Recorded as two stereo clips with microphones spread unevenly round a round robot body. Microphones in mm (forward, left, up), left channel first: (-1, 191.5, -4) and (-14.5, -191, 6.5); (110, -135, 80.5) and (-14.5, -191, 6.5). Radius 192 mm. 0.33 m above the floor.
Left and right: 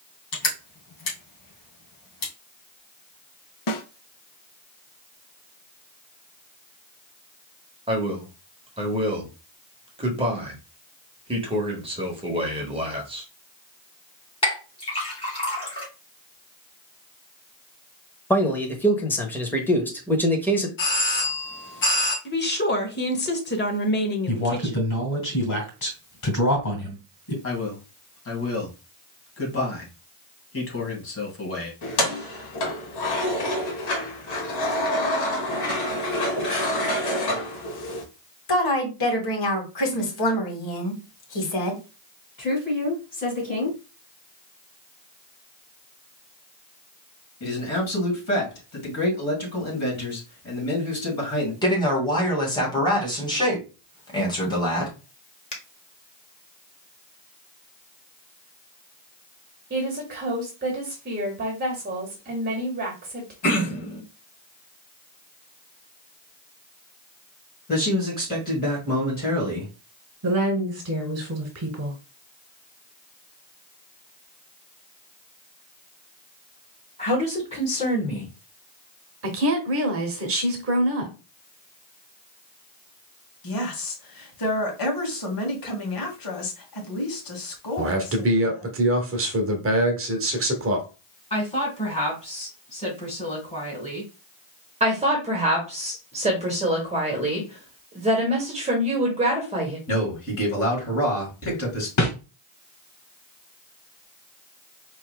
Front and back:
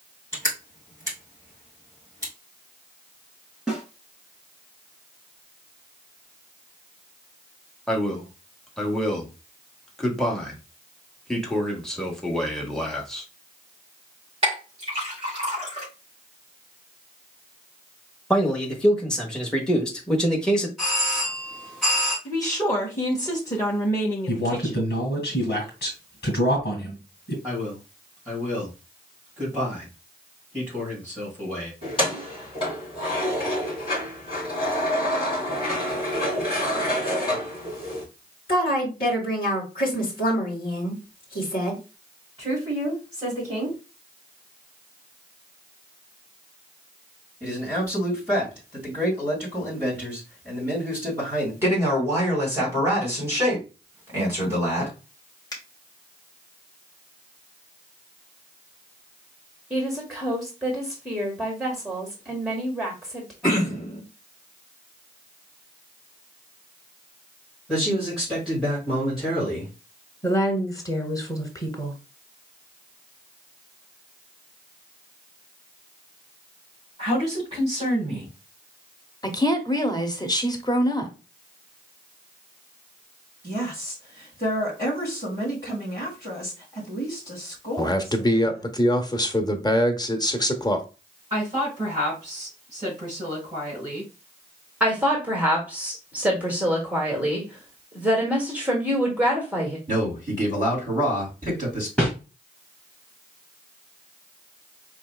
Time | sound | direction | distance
0.3 | crushing | 125° left | 3 m
3.7 | a snare drum | 120° left | 0.9 m
7.9 | a man speaking | 155° right | 1.1 m
14.4 | a clink | 165° left | 3 m
18.3 | a man speaking | 165° left | 0.9 m
20.8 | a doorbell | 140° left | 1.8 m
22.2 | a woman speaking | 125° left | 0.9 m
24.3 | a man speaking | 55° left | 2 m
27.4 | a man speaking | 140° left | 2 m
31.8 | keys jangling | 100° left | 2 m
38.5 | a woman speaking | 100° left | 2 m
42.4 | a woman speaking | 155° left | 3 m
47.4 | a man speaking | 135° left | 3.5 m
51.6 | a man speaking | 165° left | 2 m
55.5 | a finger snap | 125° left | 1.1 m
59.7 | a woman speaking | 140° right | 1.6 m
63.4 | throat clearing | 135° left | 2.5 m
67.7 | a man speaking | 145° left | 2 m
70.2 | a woman speaking | 70° right | 1.7 m
77.0 | a man speaking | 160° left | 3 m
79.2 | a woman speaking | 65° right | 1.2 m
83.4 | a woman speaking | 115° left | 1.9 m
87.8 | a man speaking | 65° right | 1.0 m
91.3 | a woman speaking | 160° left | 3 m
94.8 | a woman speaking | 160° right | 1.4 m
99.9 | a man speaking | 140° left | 4 m
102.0 | a whoosh | 125° left | 1.4 m